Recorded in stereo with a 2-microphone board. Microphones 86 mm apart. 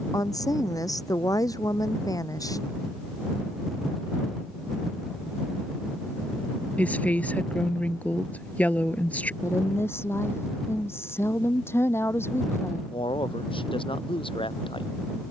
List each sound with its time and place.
0.1 s a woman speaking: 40° left (ahead or behind)
6.8 s a woman speaking: 15° left (ahead or behind)
9.4 s a woman speaking: 30° left (ahead or behind)
12.9 s a man speaking: 75° left (ahead or behind)